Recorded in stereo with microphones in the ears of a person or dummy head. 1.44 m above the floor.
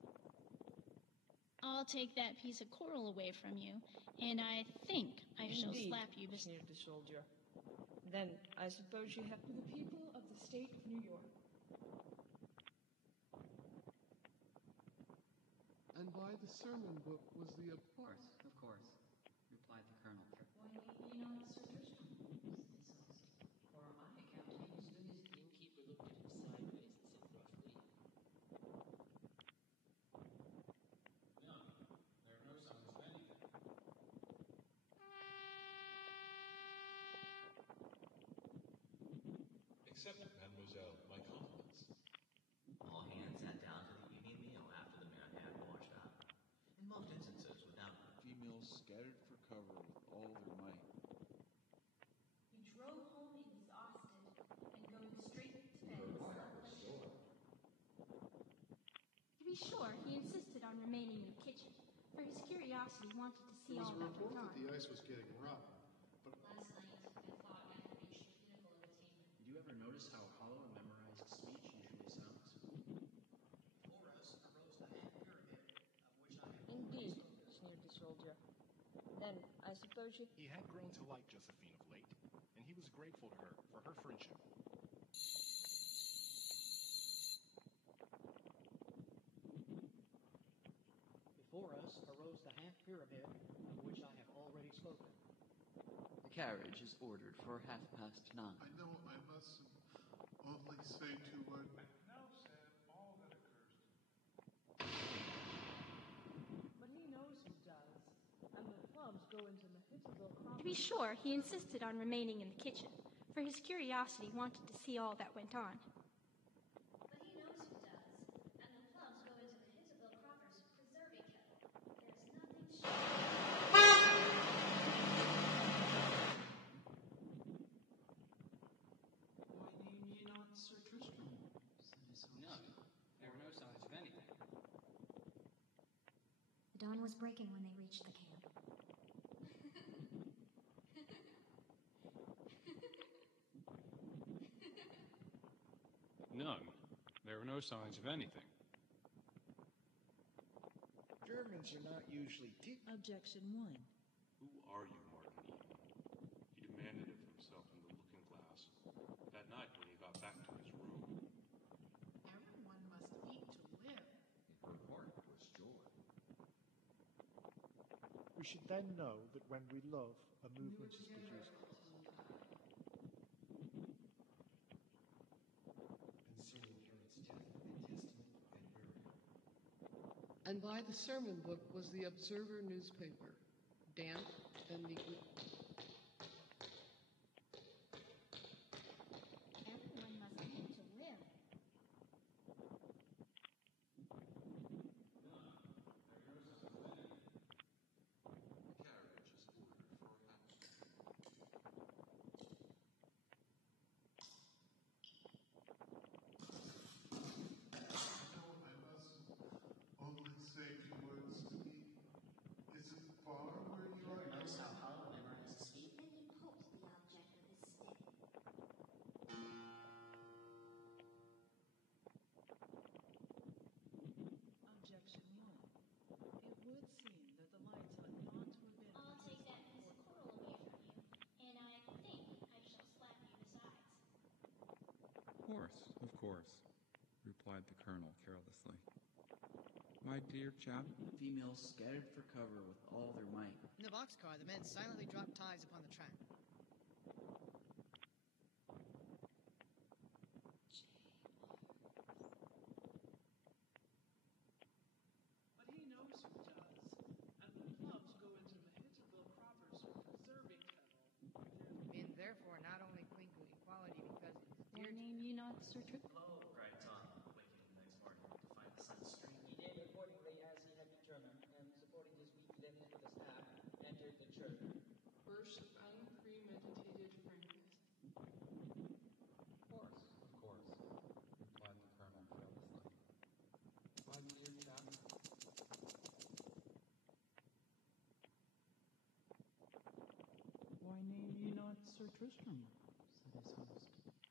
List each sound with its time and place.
1.6 s a woman speaking: 25° left (ahead or behind), 0.6 m
5.5 s a woman speaking: 30° right (ahead or behind), 0.8 m
9.5 s a woman speaking: 35° right (ahead or behind), 2 m
15.9 s a woman speaking: 70° right (ahead or behind), 0.6 m
18.0 s a man speaking: 70° right (ahead or behind), 2.5 m
20.5 s a woman speaking: 5° left (ahead or behind), 8 m
25.3 s a woman speaking: 30° left (ahead or behind), 4.5 m
31.3 s a man speaking: 25° right (ahead or behind), 9.5 m
35.0 s a trumpet: 40° left (ahead or behind), 0.9 m
39.9 s a man speaking: 15° left (ahead or behind), 5.5 m
42.9 s a man speaking: 70° left (ahead or behind), 5 m
48.1 s a man speaking: 25° left (ahead or behind), 0.9 m
52.5 s a woman speaking: 10° left (ahead or behind), 8.5 m
55.8 s a man speaking: 30° right (ahead or behind), 5.5 m
59.4 s a woman speaking: 70° left (ahead or behind), 1.1 m
63.7 s a man speaking: 60° left (ahead or behind), 3.5 m
66.4 s a woman speaking: 40° right (ahead or behind), 8 m
69.4 s a man speaking: 70° right (ahead or behind), 2.5 m
73.7 s a man speaking: 75° right (ahead or behind), 6.5 m
76.7 s a woman speaking: 25° left (ahead or behind), 0.8 m
80.4 s a man speaking: 5° right (ahead or behind), 0.8 m
85.1 s a bell: 25° left (ahead or behind), 0.6 m
91.4 s a man speaking: 10° left (ahead or behind), 1.0 m
96.2 s a woman speaking: 10° left (ahead or behind), 1.2 m
98.6 s a man speaking: 80° right, 2 m
101.8 s a man speaking: 10° left (ahead or behind), 7 m
104.8 s an explosion: 5° right (ahead or behind), 2.5 m
106.8 s a woman speaking: 25° left (ahead or behind), 1.3 m
110.6 s a woman speaking: 5° left (ahead or behind), 0.5 m
117.1 s a woman speaking: 50° left (ahead or behind), 8.5 m
122.8 s a car horn: 15° left (ahead or behind), 4 m
129.5 s a woman speaking: 75° left (ahead or behind), 3.5 m
132.3 s a man speaking: 10° left (ahead or behind), 4 m
136.7 s a woman speaking: 80° right, 1.5 m
139.4 s a giggle: 45° left (ahead or behind), 4 m
146.3 s a man speaking: centre (ahead or behind), 0.6 m
151.3 s a man speaking: 40° right (ahead or behind), 1.4 m
152.9 s a woman speaking: 35° left (ahead or behind), 0.6 m
154.4 s a man speaking: centre (ahead or behind), 3 m
160.1 s a dropped coin: 40° right (ahead or behind), 2.5 m
162.3 s a woman speaking: 75° right (ahead or behind), 2.5 m
164.5 s a man speaking: 80° left, 1.7 m
168.4 s a man speaking: 35° right (ahead or behind), 0.6 m
170.6 s a woman speaking: 50° left (ahead or behind), 9.5 m
176.2 s a man speaking: 65° left (ahead or behind), 8 m
180.4 s a woman speaking: 5° right (ahead or behind), 1.5 m
184.2 s footsteps: centre (ahead or behind), 7 m; by 190.5 s 40° right (ahead or behind), 4.5 m
189.7 s a woman speaking: 20° left (ahead or behind), 1.7 m
195.2 s a man speaking: 30° left (ahead or behind), 5.5 m
198.7 s a woman speaking: 80° left, 4.5 m
200.5 s crushing: 5° right (ahead or behind), 7.5 m
206.4 s writing: 30° right (ahead or behind), 9 m
208.2 s a man speaking: 15° right (ahead or behind), 8.5 m
213.9 s a man speaking: 25° right (ahead or behind), 9 m
216.0 s a woman speaking: 20° left (ahead or behind), 5.5 m
219.3 s a guitar: 35° right (ahead or behind), 5.5 m
224.7 s a woman speaking: 55° right (ahead or behind), 1.9 m
228.9 s a woman speaking: 30° left (ahead or behind), 5.5 m
235.5 s a man speaking: 50° left (ahead or behind), 0.5 m
241.0 s a man speaking: 75° left (ahead or behind), 1.0 m
243.8 s a man speaking: 55° left (ahead or behind), 0.6 m
250.7 s whispering: 30° left (ahead or behind), 1.1 m
255.6 s a woman speaking: 55° right (ahead or behind), 2.5 m
261.9 s a man speaking: 50° right (ahead or behind), 0.6 m
264.7 s a woman speaking: 5° left (ahead or behind), 2.0 m
266.1 s a man speaking: 80° right, 5.5 m
269.4 s a man speaking: 20° left (ahead or behind), 5.5 m
275.3 s a woman speaking: 70° left (ahead or behind), 4 m
279.7 s a man speaking: 25° left (ahead or behind), 6.5 m
284.0 s scissors: 50° right (ahead or behind), 0.5 m
290.8 s a woman speaking: 45° left (ahead or behind), 0.7 m